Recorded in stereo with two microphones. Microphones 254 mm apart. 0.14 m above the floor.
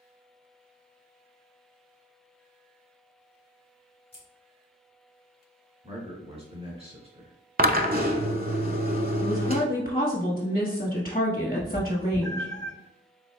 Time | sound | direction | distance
4.1 | scissors | 25° left (ahead or behind) | 1.7 m
5.8 | a man speaking | 25° right (ahead or behind) | 1.6 m
7.6 | a drill | 40° right (ahead or behind) | 0.6 m
9.2 | a woman speaking | 40° left (ahead or behind) | 1.4 m
11.6 | a cat meowing | 15° left (ahead or behind) | 0.7 m